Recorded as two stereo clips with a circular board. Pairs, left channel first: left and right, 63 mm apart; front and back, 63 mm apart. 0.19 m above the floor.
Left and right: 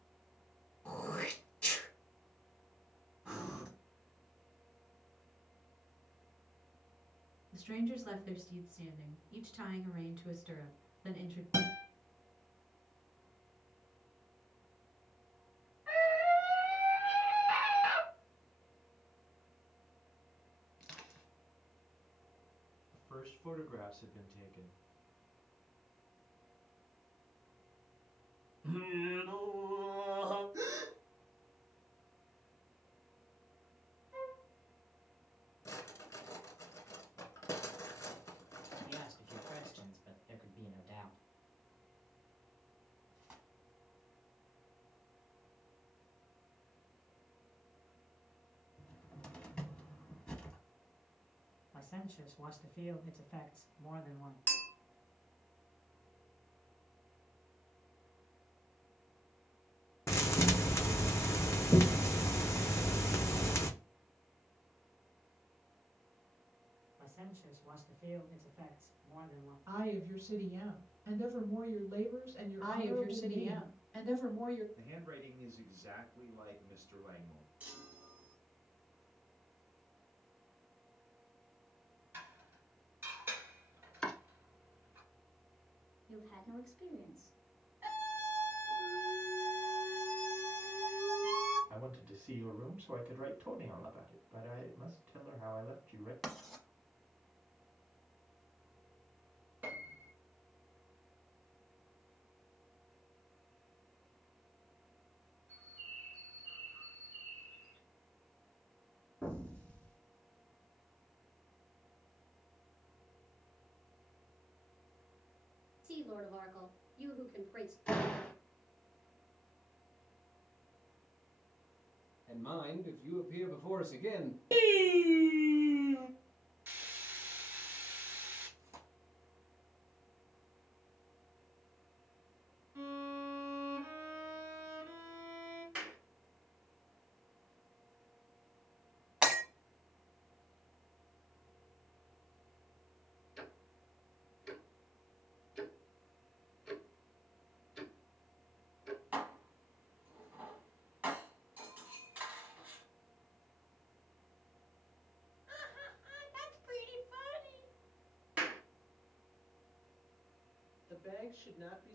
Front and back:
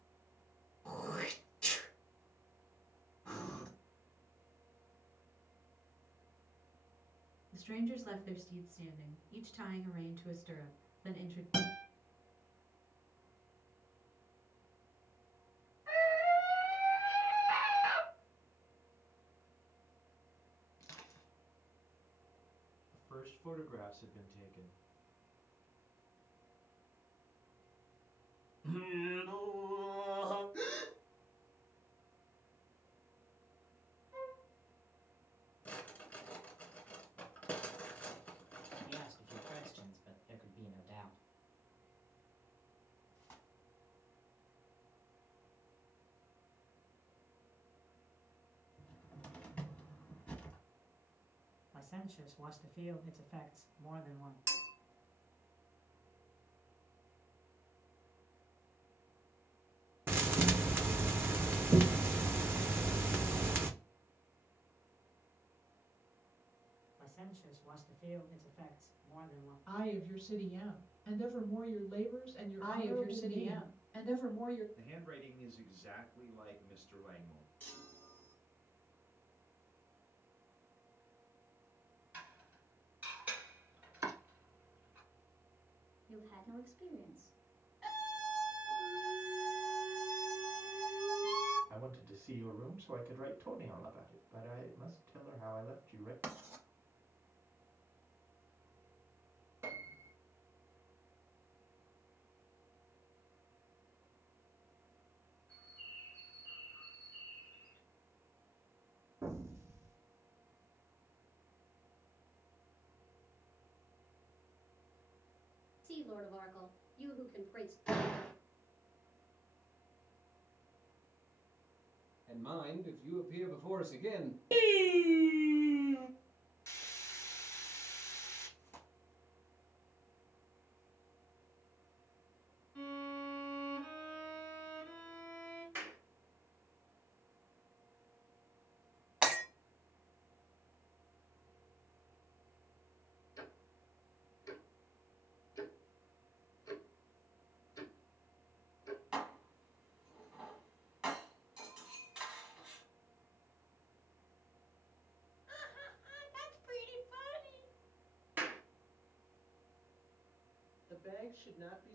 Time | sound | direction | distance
0.8 | throat clearing | 55° left | 0.9 m
3.2 | breathing | 40° right | 1.4 m
7.5 | a woman speaking | 155° right | 2 m
11.5 | a guitar | 75° right | 1.9 m
15.9 | a scream | 155° right | 1.7 m
20.8 | crushing | 5° left | 1.2 m
22.9 | a man speaking | 20° left | 1.4 m
28.6 | singing | 75° right | 0.6 m
30.5 | a gasp | 70° right | 0.7 m
34.1 | a flute | 155° right | 1.3 m
35.6 | a drawer | 65° left | 0.6 m
38.9 | a man speaking | 175° left | 1.5 m
43.1 | tearing paper | 30° right | 1.5 m
48.8 | a cupboard door | 35° left | 0.7 m
51.7 | a man speaking | 115° left | 1.0 m
54.5 | a bell | 150° left | 0.8 m
60.1 | a thud | 130° left | 0.6 m
67.0 | a man speaking | 75° right | 1.7 m
69.7 | a woman speaking | 75° right | 1.8 m
72.6 | a woman speaking | 5° right | 1.2 m
74.8 | a man speaking | 95° right | 1.5 m
77.6 | a chime | 45° right | 1.2 m
82.1 | dishes clattering | 125° right | 1.4 m
84.0 | chopping | 165° left | 0.9 m
86.1 | a woman speaking | 170° left | 1.4 m
87.8 | a scream | 100° right | 1.9 m
91.7 | a man speaking | 150° right | 2 m
96.2 | writing | straight behind | 0.9 m
99.6 | a piano | 145° right | 0.8 m
105.5 | a bird | 5° left | 1.8 m
109.2 | an explosion | 150° left | 0.8 m
115.8 | a woman speaking | 40° right | 1.0 m
117.9 | a door slam | 50° left | 0.7 m
122.3 | a man speaking | 140° left | 1.5 m
124.5 | singing | 135° right | 0.9 m
126.7 | frying | 40° right | 0.7 m
128.6 | tearing paper | 55° right | 1.0 m
132.8 | a violin | 65° right | 1.5 m
135.8 | a clap | 150° right | 1.7 m
139.2 | breaking glass | 135° right | 0.8 m
143.4 | ticking | 5° left | 0.8 m
149.1 | dishes clattering | 115° right | 0.8 m
155.5 | laughter | 50° right | 1.2 m
158.4 | a clap | 145° right | 1.1 m
160.9 | a woman speaking | 165° right | 1.7 m